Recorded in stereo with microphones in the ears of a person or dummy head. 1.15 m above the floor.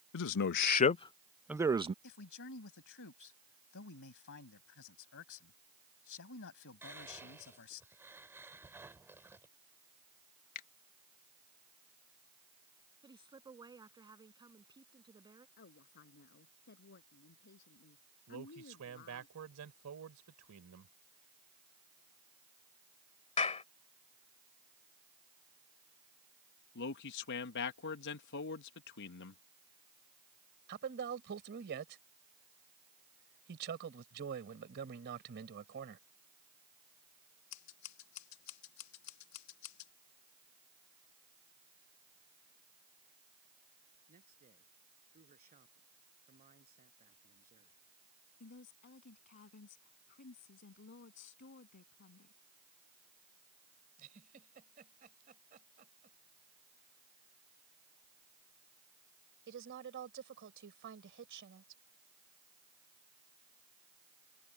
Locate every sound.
0.1 s a man speaking: 70° left (ahead or behind); by 1.9 s 30° right (ahead or behind)
2.0 s a man speaking: 60° left (ahead or behind)
6.8 s whispering: 10° right (ahead or behind)
10.6 s a finger snap: 45° left (ahead or behind)
13.0 s a woman speaking: 25° right (ahead or behind)
15.6 s a woman speaking: 55° left (ahead or behind)
18.3 s a man speaking: 90° right
23.4 s a clap: 30° left (ahead or behind)
26.8 s a man speaking: 60° left (ahead or behind)
30.7 s a man speaking: 55° right (ahead or behind)
37.5 s scissors: 80° left
44.1 s a man speaking: 45° right (ahead or behind)
48.4 s a woman speaking: 50° left (ahead or behind)
54.0 s a giggle: 40° right (ahead or behind)
59.5 s a woman speaking: 60° right (ahead or behind)